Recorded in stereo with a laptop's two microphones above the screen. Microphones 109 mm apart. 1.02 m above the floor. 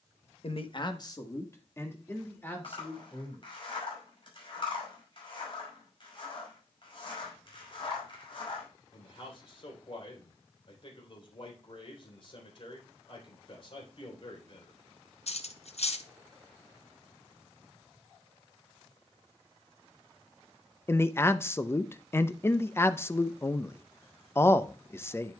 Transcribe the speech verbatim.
In the absolute and in the absolute only. When the house is so quiet, I think of those white graves in the cemetery. I confess, I feel very bitter. In the absolute and in the absolute only, all is same.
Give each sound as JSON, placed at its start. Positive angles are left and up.
{"t": 0.4, "sound": "a man speaking", "side_deg": 55, "distance_m": 0.9}
{"t": 2.6, "sound": "a zipper", "side_deg": 50, "distance_m": 5.0}
{"t": 8.9, "sound": "a man speaking", "side_deg": 50, "distance_m": 3.5}
{"t": 15.3, "sound": "cutlery clinking", "side_deg": 65, "distance_m": 0.5}
{"t": 20.9, "sound": "a man speaking", "side_deg": 20, "distance_m": 0.5}